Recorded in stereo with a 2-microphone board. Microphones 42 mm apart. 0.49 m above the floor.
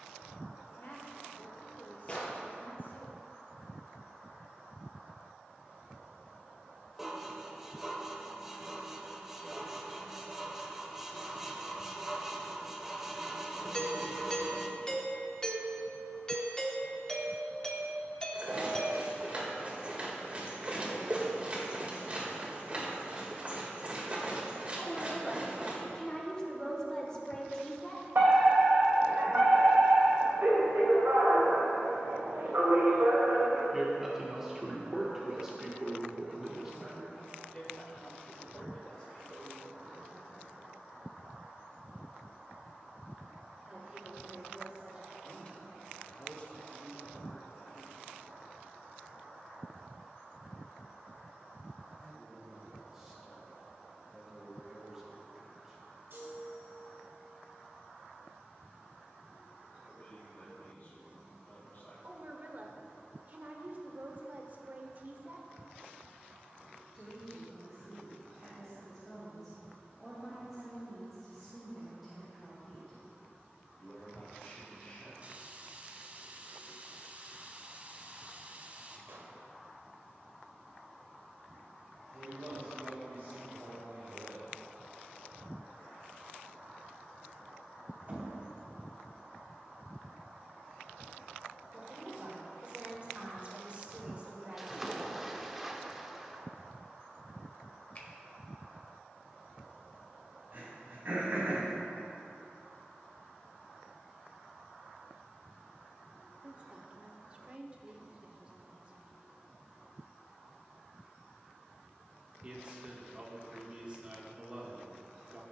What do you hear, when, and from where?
0.8 s a woman speaking: 45° left (ahead or behind), 1.7 m
2.1 s an explosion: 30° left (ahead or behind), 3.5 m
7.0 s dishes clattering: 5° right (ahead or behind), 1.0 m
13.7 s a doorbell: 20° left (ahead or behind), 1.2 m
18.4 s a rattle: 30° right (ahead or behind), 2.0 m
24.8 s a woman speaking: 20° left (ahead or behind), 1.4 m
28.1 s a fire alarm: 60° right (ahead or behind), 3.5 m
33.7 s a man speaking: 15° right (ahead or behind), 1.2 m
37.5 s a man speaking: 25° left (ahead or behind), 2.0 m
43.7 s a woman speaking: 30° right (ahead or behind), 1.7 m
45.2 s a man speaking: 30° left (ahead or behind), 1.6 m
52.0 s a man speaking: 10° right (ahead or behind), 3 m
56.1 s a chime: 60° right (ahead or behind), 2.5 m
59.9 s a man speaking: 50° left (ahead or behind), 2 m
62.0 s a woman speaking: 45° right (ahead or behind), 1.2 m
66.9 s a woman speaking: 5° right (ahead or behind), 2.5 m
73.8 s a man speaking: 35° left (ahead or behind), 1.8 m
75.2 s frying: 35° right (ahead or behind), 0.9 m
79.1 s an explosion: 65° right (ahead or behind), 1.4 m
82.1 s a man speaking: 55° right (ahead or behind), 3 m
88.1 s knocking: 40° right (ahead or behind), 2.5 m
91.7 s a woman speaking: 35° right (ahead or behind), 2 m
94.6 s a splash: 10° right (ahead or behind), 0.7 m
98.0 s a finger snap: 35° left (ahead or behind), 1.4 m
100.5 s throat clearing: 50° right (ahead or behind), 3 m
106.4 s a woman speaking: 30° right (ahead or behind), 1.1 m
112.4 s a man speaking: 25° right (ahead or behind), 1.4 m